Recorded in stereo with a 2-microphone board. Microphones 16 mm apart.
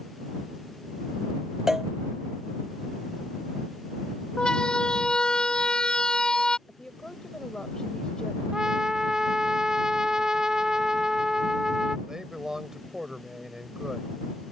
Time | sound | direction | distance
1.7 | a cowbell | 25° right (ahead or behind) | ?
4.4 | a siren | 50° left (ahead or behind) | ?
6.7 | a woman speaking | 60° left (ahead or behind) | ?
8.5 | a trumpet | 40° right (ahead or behind) | ?
12.1 | a man speaking | 35° right (ahead or behind) | ?